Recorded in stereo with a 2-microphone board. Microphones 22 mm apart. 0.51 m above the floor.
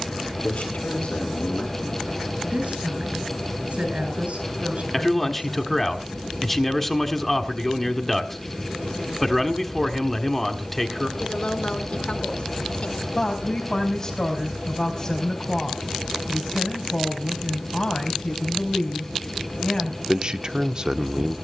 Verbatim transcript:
After lunch, he took her out, and she never so much as offered to go near the ducks, but running before him led him on to take her. The low mow he crumbled. But we finally started about seven o'clock. Lieutenant Baldwin and I taking the lead, and then she turned suddenly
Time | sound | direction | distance
0.4 | a man speaking | 65° left (ahead or behind) | 6 m
2.4 | a woman speaking | 75° right (ahead or behind) | 6 m
4.9 | a man speaking | 5° left (ahead or behind) | 1.5 m
11.2 | a woman speaking | 45° left (ahead or behind) | 1.9 m
13.2 | a woman speaking | 25° left (ahead or behind) | 4 m
20.1 | a man speaking | 40° right (ahead or behind) | 0.8 m